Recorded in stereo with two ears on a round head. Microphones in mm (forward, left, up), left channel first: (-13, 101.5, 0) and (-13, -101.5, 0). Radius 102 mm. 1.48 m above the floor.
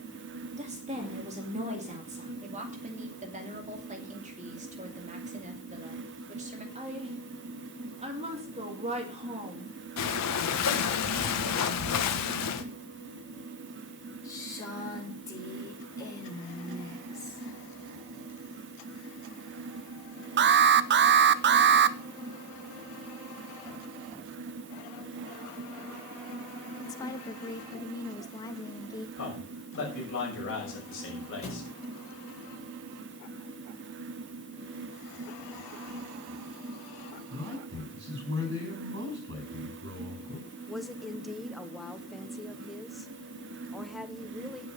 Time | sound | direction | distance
0.6 | a woman speaking | 30° right (ahead or behind) | 2.5 m
2.4 | a woman speaking | 35° right (ahead or behind) | 2.5 m
6.8 | a woman speaking | 30° right (ahead or behind) | 2.5 m
10.0 | breathing | 80° left | 1.3 m
14.2 | a woman speaking | 15° left (ahead or behind) | 6.5 m
20.4 | an alarm | 50° right (ahead or behind) | 0.6 m
26.8 | a woman speaking | 15° left (ahead or behind) | 1.0 m
29.2 | a man speaking | 60° left (ahead or behind) | 6 m
31.4 | a thud | 30° left (ahead or behind) | 4.5 m
37.3 | a man speaking | 60° right (ahead or behind) | 5.5 m
40.7 | a woman speaking | centre (ahead or behind) | 1.1 m